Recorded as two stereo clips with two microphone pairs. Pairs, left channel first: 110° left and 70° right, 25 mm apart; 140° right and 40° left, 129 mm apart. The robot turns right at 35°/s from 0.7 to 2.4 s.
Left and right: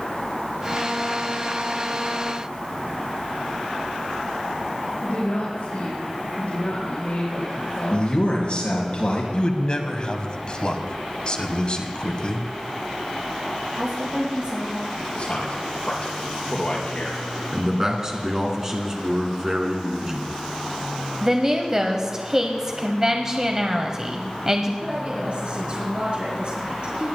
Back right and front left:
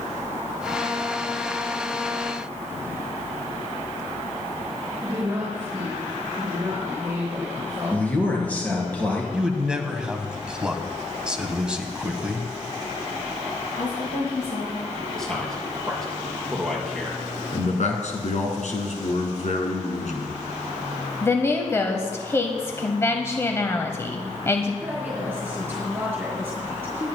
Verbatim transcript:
Well, you're in a sad plight. You would never have the pluck, said Lucy quickly. It's not practical. What do I care? And the backs of the officers were very rigid. The new ghost hates conventionality, and you could argue the assistants from Roger at this point.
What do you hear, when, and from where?
5.0 s a woman speaking: 115° left, 5.5 m
7.9 s a man speaking: 145° left, 4 m
9.3 s a man speaking: 125° left, 1.2 m
13.8 s a woman speaking: 120° right, 6.5 m
15.1 s a man speaking: 135° left, 4.5 m
17.5 s a man speaking: 135° right, 2 m
21.2 s a woman speaking: 100° right, 1.0 m
24.8 s a woman speaking: 40° right, 3.5 m